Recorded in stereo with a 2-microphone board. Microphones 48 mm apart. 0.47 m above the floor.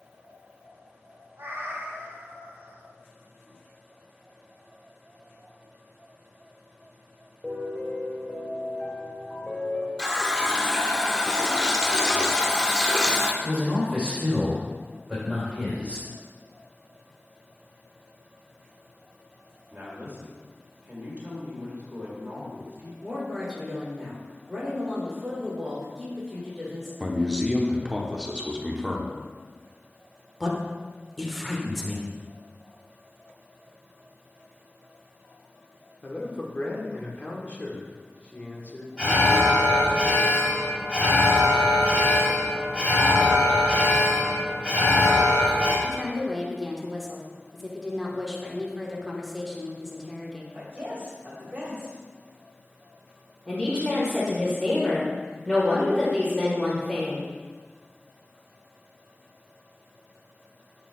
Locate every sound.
1.4 s a cat meowing: 55° right (ahead or behind), 1.0 m
7.4 s a piano: 20° left (ahead or behind), 1.1 m
10.0 s a running tap: 15° left (ahead or behind), 0.7 m
13.4 s a man speaking: 15° right (ahead or behind), 2.5 m
19.7 s a woman speaking: 45° right (ahead or behind), 1.8 m
23.0 s a woman speaking: 15° right (ahead or behind), 1.3 m
27.0 s a man speaking: 20° right (ahead or behind), 0.7 m
30.4 s a man speaking: centre (ahead or behind), 1.1 m
36.0 s a man speaking: 30° left (ahead or behind), 0.9 m
39.0 s an alarm: 25° left (ahead or behind), 2.5 m
45.8 s a woman speaking: centre (ahead or behind), 1.1 m
50.5 s a woman speaking: 25° right (ahead or behind), 2 m
53.5 s a woman speaking: 20° left (ahead or behind), 1.2 m